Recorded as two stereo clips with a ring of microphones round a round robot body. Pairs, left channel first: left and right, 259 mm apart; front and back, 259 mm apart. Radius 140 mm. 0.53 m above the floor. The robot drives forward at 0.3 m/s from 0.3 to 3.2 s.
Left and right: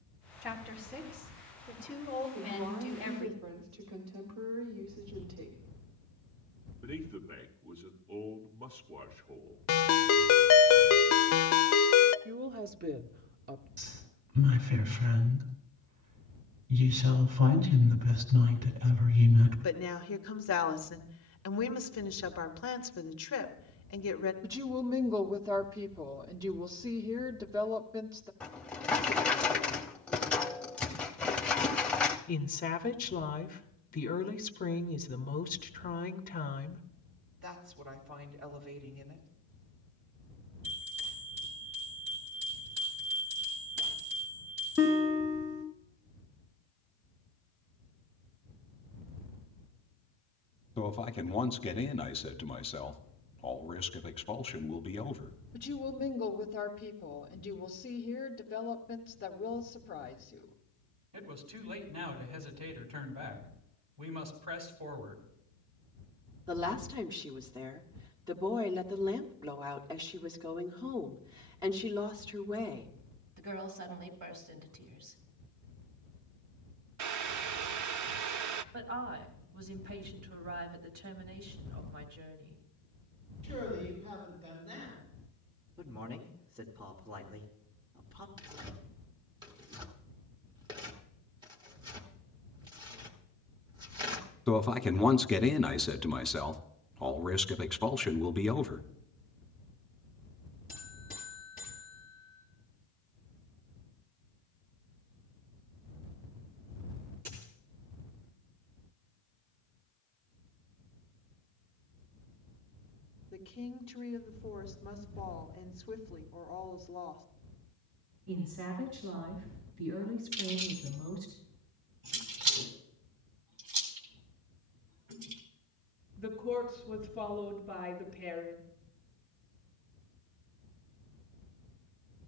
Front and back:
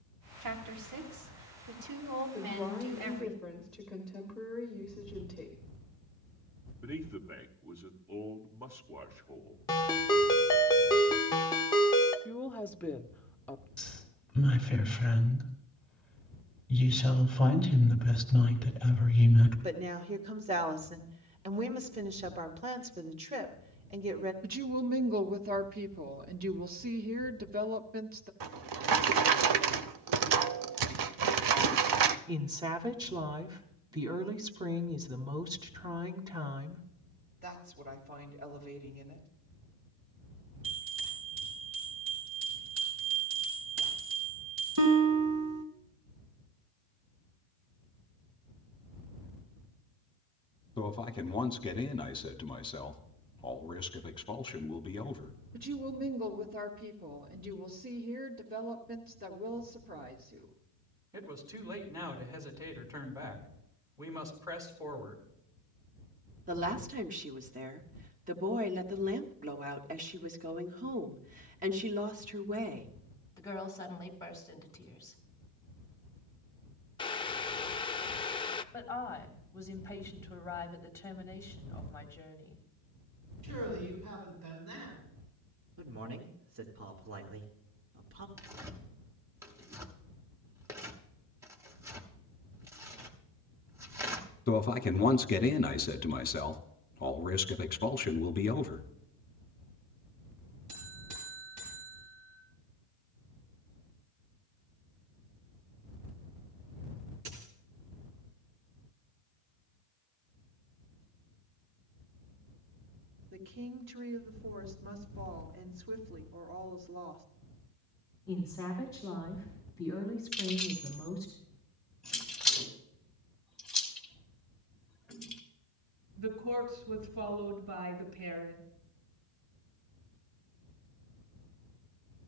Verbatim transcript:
Chapter six The Two Old Men Do Everything. Difference to contemporary usage and tape. Beneath the bank was an old musquash hole. Fuel has been up. My fair friend, you shall find him the best knight that ever you met. But now here comes Allison, and we must finish up our plans for the trip and get ready. But you will mingle with our people, and you will see here developments that... In savage life, the early spring is the most trying time. That's what I find elevating in it. So if I can once get in, I said to myself, all risk of expulsion will be over. But you will mingle with our people, and you will see here developments that will surprise you. It was too late now to hesitate or turn back. We must press forward. The last time she was there, the boy let the lamp blow out as she was going home, and she lost her way. The girl suddenly burst into tears. But I was impatient to arrive at the termination of my journey. Surely you haven't done that. Good morning, said Paul politely. A pump. So if I can once get in, I said to myself, all risk of expulsion will be over. The king tree of the forest must fall, and swiftly, or all is lost. In savage life, the early spring is the most... The corpse was followed by the parent.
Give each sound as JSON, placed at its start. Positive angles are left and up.
{"t": 0.4, "sound": "a woman speaking", "azimuth_deg": -175, "distance_m": 2.0}
{"t": 2.3, "sound": "a woman speaking", "azimuth_deg": -80, "distance_m": 2.0}
{"t": 6.8, "sound": "a man speaking", "azimuth_deg": -115, "distance_m": 1.1}
{"t": 9.7, "sound": "a ringtone", "azimuth_deg": 75, "distance_m": 0.6}
{"t": 12.2, "sound": "a woman speaking", "azimuth_deg": -80, "distance_m": 0.7}
{"t": 13.8, "sound": "a woman speaking", "azimuth_deg": -85, "distance_m": 3.5}
{"t": 19.6, "sound": "a woman speaking", "azimuth_deg": 115, "distance_m": 1.2}
{"t": 24.4, "sound": "a woman speaking", "azimuth_deg": -160, "distance_m": 0.9}
{"t": 28.4, "sound": "a drawer", "azimuth_deg": 175, "distance_m": 0.7}
{"t": 32.3, "sound": "a woman speaking", "azimuth_deg": 115, "distance_m": 1.0}
{"t": 37.4, "sound": "a woman speaking", "azimuth_deg": -125, "distance_m": 3.0}
{"t": 40.6, "sound": "a bell", "azimuth_deg": -145, "distance_m": 6.5}
{"t": 44.8, "sound": "a guitar", "azimuth_deg": -175, "distance_m": 1.6}
{"t": 50.8, "sound": "a man speaking", "azimuth_deg": 50, "distance_m": 0.8}
{"t": 55.5, "sound": "a woman speaking", "azimuth_deg": 135, "distance_m": 1.3}
{"t": 61.1, "sound": "a man speaking", "azimuth_deg": -100, "distance_m": 4.0}
{"t": 66.5, "sound": "a woman speaking", "azimuth_deg": -155, "distance_m": 1.1}
{"t": 73.4, "sound": "a woman speaking", "azimuth_deg": -75, "distance_m": 3.0}
{"t": 77.0, "sound": "boiling", "azimuth_deg": -75, "distance_m": 0.5}
{"t": 78.7, "sound": "a woman speaking", "azimuth_deg": -80, "distance_m": 2.5}
{"t": 83.4, "sound": "a man speaking", "azimuth_deg": -160, "distance_m": 7.0}
{"t": 85.8, "sound": "a man speaking", "azimuth_deg": -165, "distance_m": 1.4}
{"t": 88.4, "sound": "tearing paper", "azimuth_deg": -125, "distance_m": 1.1}
{"t": 94.5, "sound": "a man speaking", "azimuth_deg": 0, "distance_m": 0.9}
{"t": 100.7, "sound": "a buzzer", "azimuth_deg": -170, "distance_m": 6.5}
{"t": 107.2, "sound": "a dropped coin", "azimuth_deg": -140, "distance_m": 3.0}
{"t": 113.3, "sound": "a woman speaking", "azimuth_deg": 155, "distance_m": 1.4}
{"t": 118.3, "sound": "a woman speaking", "azimuth_deg": -75, "distance_m": 2.5}
{"t": 120.3, "sound": "keys jangling", "azimuth_deg": -90, "distance_m": 2.5}
{"t": 126.2, "sound": "a woman speaking", "azimuth_deg": -175, "distance_m": 6.0}